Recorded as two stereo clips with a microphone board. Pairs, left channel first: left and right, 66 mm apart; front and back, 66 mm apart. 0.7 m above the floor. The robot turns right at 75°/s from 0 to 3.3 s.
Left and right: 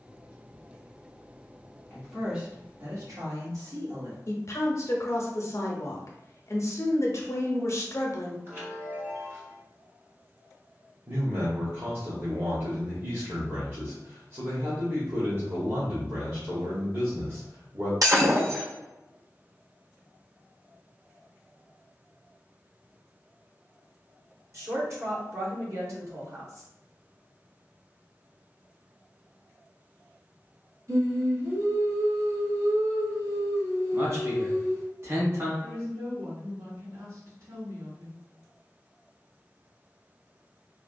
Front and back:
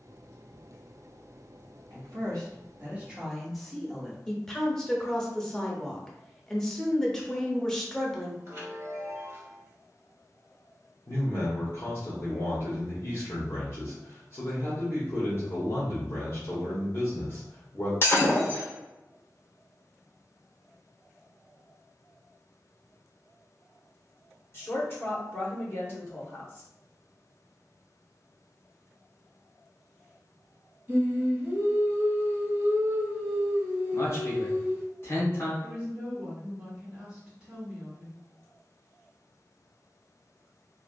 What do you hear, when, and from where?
1.9 s a woman speaking: 160° left, 1.3 m; by 4.2 s 95° right, 1.3 m
4.3 s a woman speaking: 80° left, 0.7 m
8.4 s a chime: 135° right, 1.4 m
11.1 s a man speaking: 45° right, 1.1 m
18.0 s breaking glass: 55° right, 1.4 m
24.5 s a woman speaking: 50° right, 1.4 m
30.9 s singing: 120° right, 1.5 m
33.9 s a man speaking: 45° right, 1.6 m
35.6 s a woman speaking: 110° right, 1.6 m